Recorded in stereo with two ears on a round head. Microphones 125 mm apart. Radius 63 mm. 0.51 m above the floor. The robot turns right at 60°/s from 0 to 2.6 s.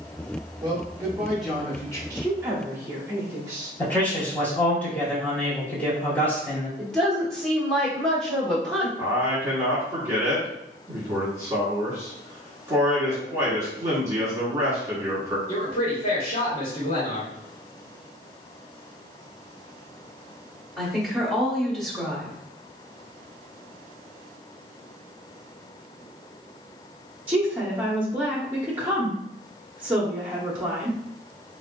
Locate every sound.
0.6 s a man speaking: 50° right, 1.0 m; by 2.0 s 35° left, 1.0 m
2.1 s a woman speaking: 25° right (ahead or behind), 0.7 m; by 3.7 s 20° right (ahead or behind), 0.7 m
3.8 s a man speaking: 15° left (ahead or behind), 1.5 m
6.8 s a woman speaking: 5° left (ahead or behind), 1.0 m
9.0 s a man speaking: 20° right (ahead or behind), 1.3 m
15.5 s a man speaking: 40° left (ahead or behind), 1.5 m
20.8 s a woman speaking: centre (ahead or behind), 0.9 m
27.3 s a woman speaking: 10° right (ahead or behind), 0.7 m